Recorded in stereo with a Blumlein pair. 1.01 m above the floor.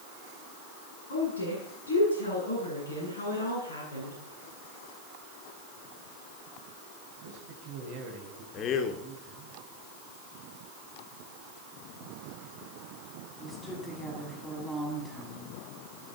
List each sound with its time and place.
1.1 s a woman speaking: 70° left, 10 m
7.2 s a man speaking: 45° right, 8 m
8.5 s a man speaking: 30° left, 2.5 m
13.4 s a woman speaking: 5° left, 8 m